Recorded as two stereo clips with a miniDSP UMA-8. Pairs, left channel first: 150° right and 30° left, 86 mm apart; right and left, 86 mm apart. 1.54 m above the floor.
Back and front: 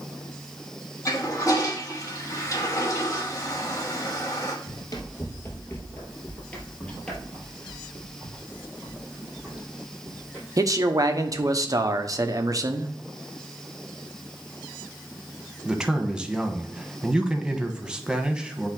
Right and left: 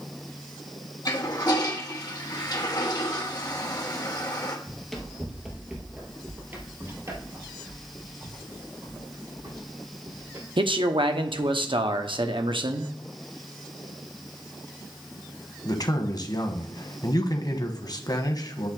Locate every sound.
1.1 s a toilet flushing: 110° right, 1.4 m
4.7 s running footsteps: 170° right, 2 m; by 11.5 s 95° left, 4.5 m
10.6 s a man speaking: 80° left, 0.9 m
15.7 s a man speaking: 50° right, 1.2 m